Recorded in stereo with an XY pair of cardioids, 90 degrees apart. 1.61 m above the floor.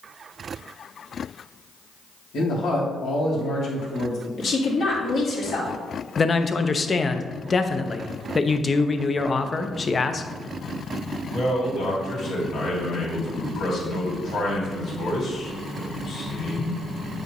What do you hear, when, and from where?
2.3 s a man speaking: 65° left, 2 m
4.4 s a woman speaking: 60° left, 2 m
6.2 s a man speaking: 35° left, 0.7 m
11.3 s a man speaking: 70° left, 3 m